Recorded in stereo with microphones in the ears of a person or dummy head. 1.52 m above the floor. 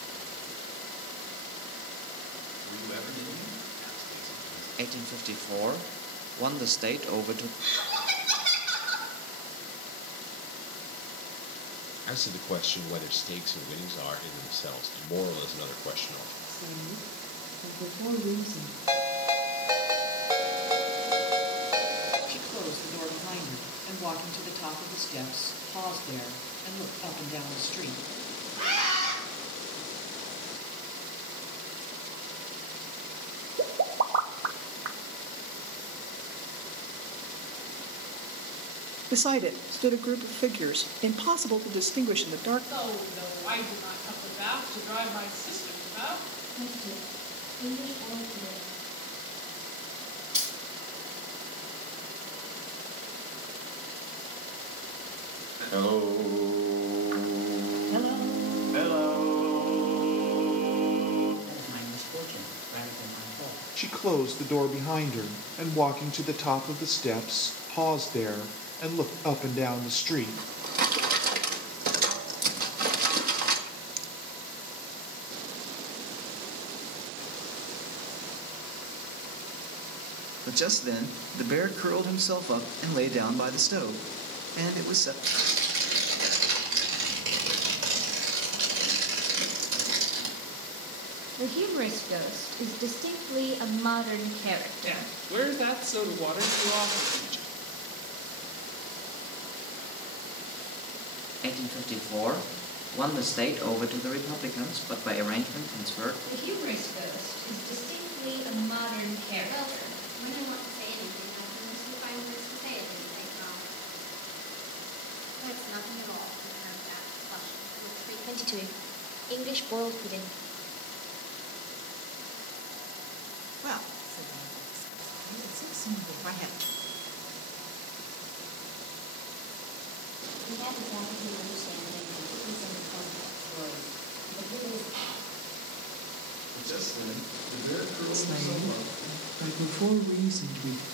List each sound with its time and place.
2.6 s a man speaking: 85° right, 3.5 m
4.8 s a man speaking: 55° right (ahead or behind), 0.9 m
7.6 s laughter: 65° right (ahead or behind), 7 m
12.1 s a man speaking: 35° left (ahead or behind), 0.6 m
16.5 s a woman speaking: 35° right (ahead or behind), 1.4 m
18.9 s a ringtone: 15° right (ahead or behind), 3 m
22.3 s a man speaking: 10° left (ahead or behind), 3 m
28.6 s a scream: 35° right (ahead or behind), 4 m
33.6 s a pop: 70° right (ahead or behind), 1.0 m
39.1 s a woman speaking: 30° right (ahead or behind), 0.6 m
42.7 s a woman speaking: 20° right (ahead or behind), 9.5 m
46.6 s a woman speaking: 5° right (ahead or behind), 3 m
50.3 s a dropped coin: 40° right (ahead or behind), 3 m
55.6 s singing: 45° right (ahead or behind), 1.4 m
61.5 s a man speaking: 80° right, 3.5 m
63.8 s a man speaking: centre (ahead or behind), 0.8 m
70.4 s a drawer: 50° right (ahead or behind), 1.5 m
74.0 s a finger snap: 55° right (ahead or behind), 0.9 m
80.5 s a man speaking: 60° right (ahead or behind), 1.1 m
85.2 s tearing paper: 75° right (ahead or behind), 3.5 m
91.4 s a woman speaking: 70° right (ahead or behind), 0.9 m
94.8 s a woman speaking: 40° right (ahead or behind), 3 m
96.4 s a gunshot: 15° right (ahead or behind), 2 m
101.4 s a man speaking: centre (ahead or behind), 2.5 m
106.2 s a woman speaking: 25° right (ahead or behind), 9 m
109.5 s a woman speaking: 55° right (ahead or behind), 7.5 m
115.4 s a woman speaking: 75° right (ahead or behind), 5 m
118.3 s a woman speaking: 10° right (ahead or behind), 1.8 m
123.6 s a woman speaking: 60° right (ahead or behind), 1.2 m
126.6 s a microwave: 55° right (ahead or behind), 4.5 m
130.5 s a woman speaking: 25° right (ahead or behind), 9 m
134.9 s whispering: 80° right, 0.6 m
136.5 s a man speaking: 80° right, 3.5 m
138.1 s a woman speaking: 55° right (ahead or behind), 1.4 m